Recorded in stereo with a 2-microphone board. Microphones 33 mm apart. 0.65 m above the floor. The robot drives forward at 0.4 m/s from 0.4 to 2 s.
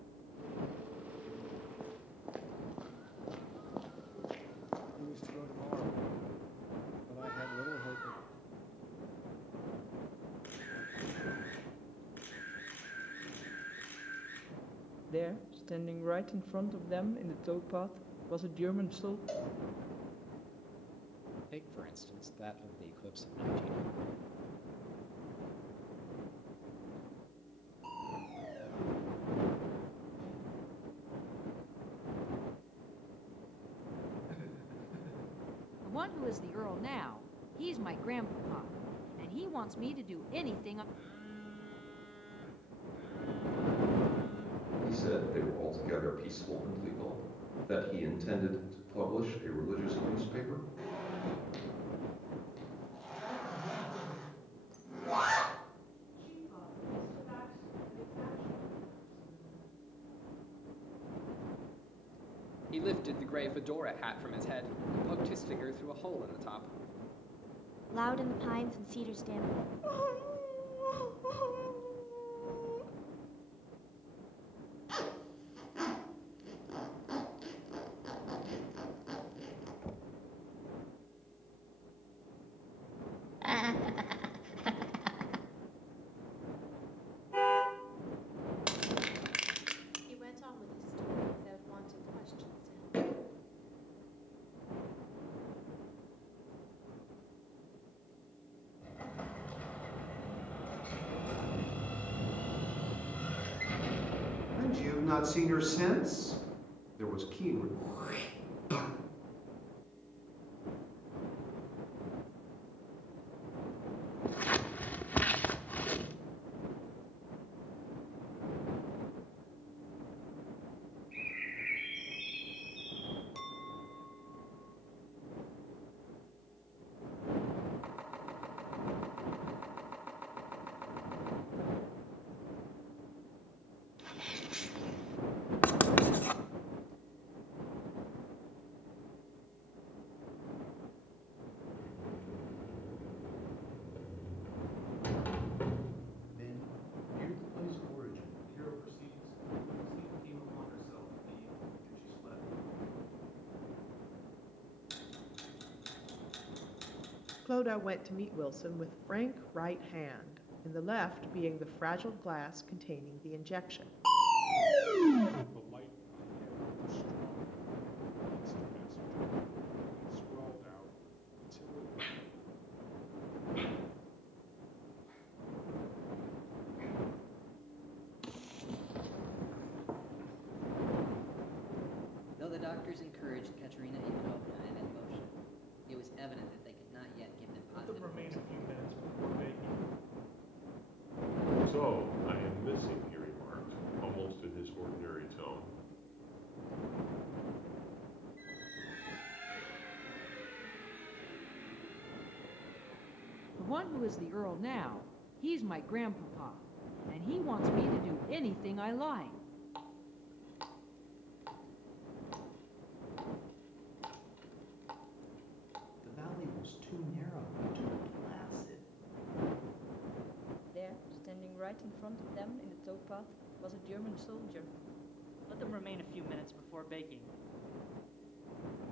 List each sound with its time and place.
1.8 s footsteps: 55° right (ahead or behind), 2.0 m; by 5.8 s 35° left (ahead or behind), 2 m
5.0 s a man speaking: 15° left (ahead or behind), 0.7 m
7.2 s a scream: 60° left (ahead or behind), 8 m
10.4 s a camera shutter: 85° left, 3 m
15.1 s a woman speaking: 25° right (ahead or behind), 0.6 m
19.3 s a cowbell: 30° left (ahead or behind), 4 m
21.5 s a man speaking: 15° left (ahead or behind), 0.8 m
27.8 s crushing: 5° right (ahead or behind), 3.5 m
34.3 s laughter: 55° right (ahead or behind), 4 m
35.8 s a woman speaking: 15° right (ahead or behind), 0.5 m
40.9 s a phone buzzing: 10° left (ahead or behind), 3.5 m
44.8 s a man speaking: 25° left (ahead or behind), 9.5 m
50.8 s a zipper: 15° left (ahead or behind), 6.5 m
56.2 s a woman speaking: 80° left, 7.5 m
62.7 s a man speaking: 20° left (ahead or behind), 1.3 m
67.9 s a woman speaking: 25° left (ahead or behind), 0.7 m
69.6 s crying: 65° left (ahead or behind), 1.2 m
74.9 s a zipper: 20° left (ahead or behind), 2.5 m
79.8 s knocking: 35° left (ahead or behind), 0.7 m
83.4 s laughter: 30° right (ahead or behind), 0.9 m
87.3 s a car horn: 85° left, 8 m
88.7 s crushing: 35° right (ahead or behind), 1.1 m
90.1 s a woman speaking: 20° right (ahead or behind), 2 m
92.9 s hammering: 50° left (ahead or behind), 9 m
98.8 s an explosion: 50° left (ahead or behind), 2.5 m
104.6 s a man speaking: 5° right (ahead or behind), 6 m
107.8 s throat clearing: 55° left (ahead or behind), 4.5 m
114.2 s scissors: 60° left (ahead or behind), 0.9 m
121.1 s a bird: 10° right (ahead or behind), 6.5 m
123.3 s a clink: centre (ahead or behind), 3.5 m
127.8 s chopping: 70° right (ahead or behind), 4.5 m
134.0 s a sneeze: 20° right (ahead or behind), 1.0 m
135.6 s writing: 70° left (ahead or behind), 0.6 m
141.8 s a sliding door: 70° left (ahead or behind), 1.6 m
146.3 s a man speaking: 55° left (ahead or behind), 3.5 m
148.5 s a man speaking: 60° left (ahead or behind), 8.5 m
154.9 s ticking: 10° left (ahead or behind), 4.5 m
157.4 s a woman speaking: 20° left (ahead or behind), 0.6 m
164.0 s crushing: 10° left (ahead or behind), 0.7 m
165.5 s a man speaking: 5° left (ahead or behind), 1.9 m
172.0 s a whoosh: 50° left (ahead or behind), 6.5 m
178.2 s running footsteps: 20° left (ahead or behind), 0.7 m; by 181.6 s 75° right (ahead or behind), 4 m
182.4 s a man speaking: 5° right (ahead or behind), 1.3 m
187.7 s a man speaking: 60° right (ahead or behind), 3 m
191.7 s a man speaking: 65° left (ahead or behind), 2.5 m
198.4 s a squeak: 80° right, 3 m
203.6 s a woman speaking: 10° right (ahead or behind), 0.5 m
209.8 s a running tap: 65° right (ahead or behind), 1.3 m
216.0 s a man speaking: 50° left (ahead or behind), 1.7 m
220.7 s a woman speaking: 10° left (ahead or behind), 0.9 m
225.5 s a man speaking: 35° left (ahead or behind), 0.9 m